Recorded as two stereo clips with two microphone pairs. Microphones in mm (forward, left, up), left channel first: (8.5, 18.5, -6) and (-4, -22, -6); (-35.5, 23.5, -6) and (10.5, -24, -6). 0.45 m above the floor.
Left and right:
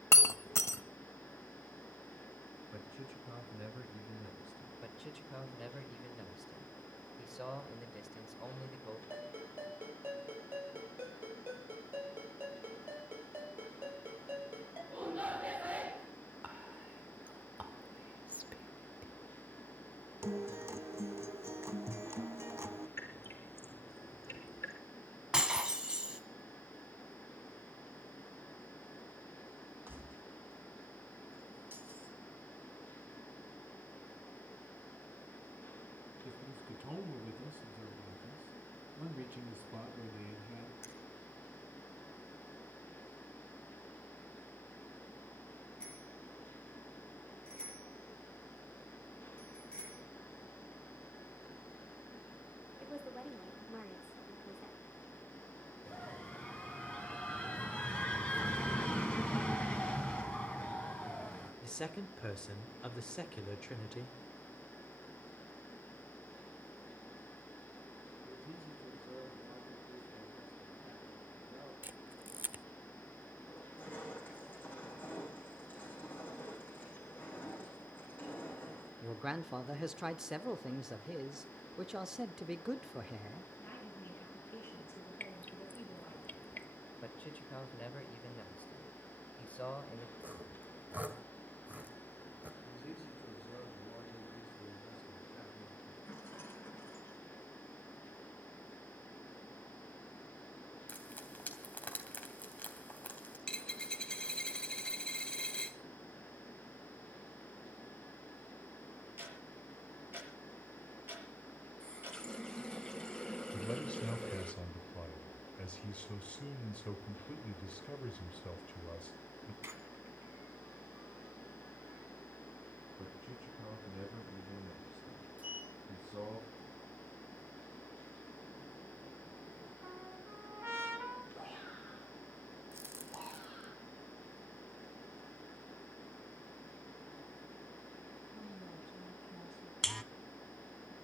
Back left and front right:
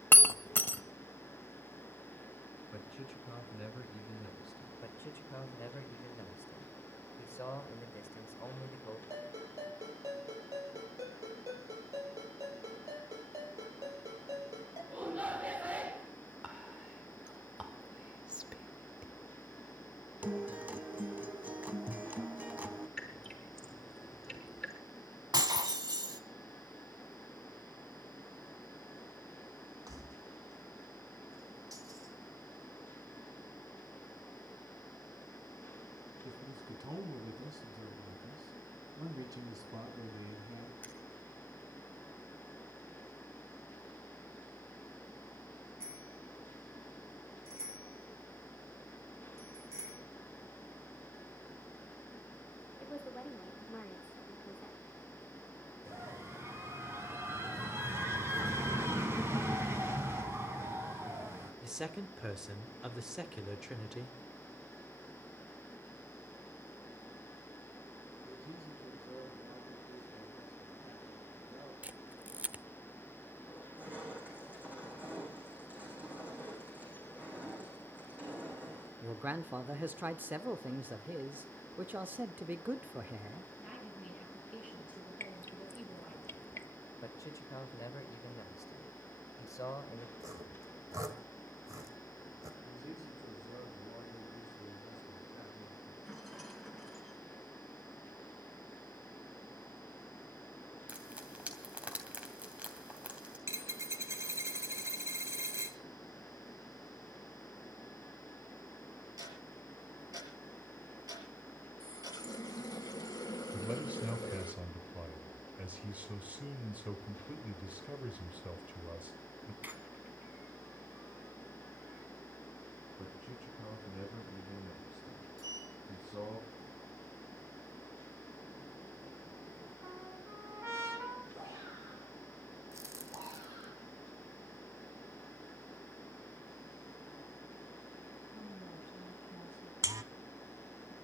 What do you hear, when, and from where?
0.1 s breaking glass: 75° left, 0.8 m
2.7 s a man speaking: 130° right, 4.5 m
4.8 s a man speaking: 175° left, 2.0 m
9.1 s a ringtone: 75° right, 5 m
14.9 s a shout: 100° right, 1.3 m
16.4 s whispering: 110° right, 1.6 m
20.2 s a guitar: 110° right, 0.9 m
23.0 s dripping: 50° left, 4 m
25.3 s breaking glass: 35° right, 1.6 m
29.9 s keys jangling: 75° right, 2.5 m
36.2 s a man speaking: 70° right, 3 m
40.8 s a finger snap: 65° left, 4 m
45.8 s a bicycle bell: 5° left, 8.5 m
52.8 s a woman speaking: 175° left, 1.2 m
55.9 s a scream: 5° left, 4.5 m
61.6 s a man speaking: 25° left, 1.3 m
68.2 s a man speaking: 80° right, 8 m
71.8 s a camera shutter: 110° right, 0.6 m
73.5 s crushing: 20° left, 7 m
79.0 s a man speaking: 55° right, 0.8 m
83.6 s a woman speaking: 25° left, 8 m
85.2 s dripping: 100° left, 0.8 m
87.0 s a man speaking: 120° left, 1.5 m
90.2 s sawing: 70° right, 2.0 m
92.6 s a man speaking: 5° right, 8.5 m
96.0 s a rattle: 45° left, 3 m
100.9 s frying: 25° left, 2.5 m
103.5 s a dropped coin: straight ahead, 1.3 m
109.2 s ticking: 75° right, 6.5 m
111.8 s a running tap: 145° left, 1.4 m
113.5 s a man speaking: 15° left, 1.9 m
119.6 s a squeak: 110° right, 1.7 m
123.0 s a man speaking: 110° right, 5.5 m
125.4 s a sliding door: 60° right, 2 m
129.8 s a trumpet: 95° right, 4 m
131.3 s a shout: 5° right, 6 m
132.7 s a crack: 90° right, 0.9 m
138.3 s a woman speaking: 100° right, 9 m
139.8 s a buzzer: 10° right, 0.7 m